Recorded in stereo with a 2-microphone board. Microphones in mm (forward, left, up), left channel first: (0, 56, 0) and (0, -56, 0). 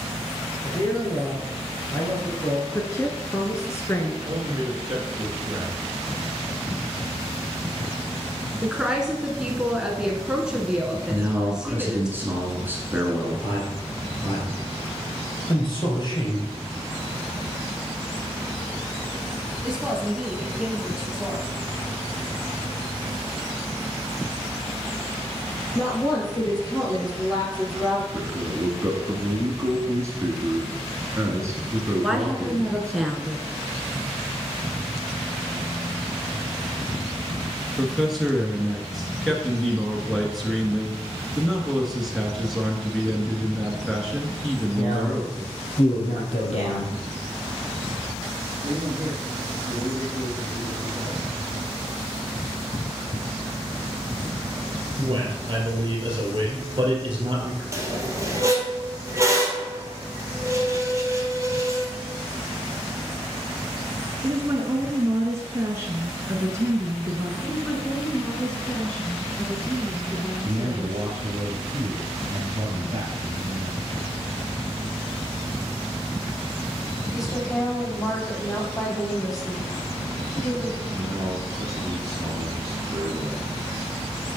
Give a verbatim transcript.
అదేవిధంగా I want to go. The tip follows the string. I want to do the step to the ground. The cries of the people at the approach of the elephant. Now President songs farewell. I, I, I'm so ashamed. This was indeed a dangerous resort. Not once did his countenance relax or drop. But the musical newspaper as with why have we never found it? Professor Aronnax, Captain Nemo replied serenely, the Nautilus's hatches aren't to be ended in that fashion, even though no, they're open. He will not go down. When, I believe, as a wig, but it is not. It is my only modest passion of attending divine. It is my only modest passion of attending divine. You never walk away too and come back. Mister Carroll and Margaret knelt by the window seat.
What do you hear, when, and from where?
0.6 s a man speaking: 25° left (ahead or behind), 2 m
2.7 s a woman speaking: 25° left (ahead or behind), 1.5 m
4.2 s a man speaking: 30° right (ahead or behind), 2.5 m
8.6 s a woman speaking: 10° right (ahead or behind), 1.1 m
11.1 s a man speaking: 20° right (ahead or behind), 1.7 m
13.4 s a man speaking: 40° left (ahead or behind), 3 m
19.6 s a woman speaking: 10° right (ahead or behind), 2 m
25.8 s a woman speaking: 35° left (ahead or behind), 2.5 m
28.1 s a man speaking: 25° right (ahead or behind), 1.7 m
32.0 s a woman speaking: 5° right (ahead or behind), 1.1 m
37.8 s a man speaking: centre (ahead or behind), 1.3 m
44.8 s a man speaking: 70° left (ahead or behind), 3 m
48.6 s a man speaking: 30° right (ahead or behind), 3 m
55.0 s a man speaking: 45° right (ahead or behind), 3 m
57.7 s a squeak: 25° right (ahead or behind), 1.9 m
64.2 s a woman speaking: 25° right (ahead or behind), 1.1 m
67.4 s a woman speaking: 5° left (ahead or behind), 1.4 m
70.5 s a man speaking: 50° right (ahead or behind), 2 m
77.1 s a woman speaking: 30° left (ahead or behind), 4 m
80.9 s a man speaking: 35° right (ahead or behind), 2 m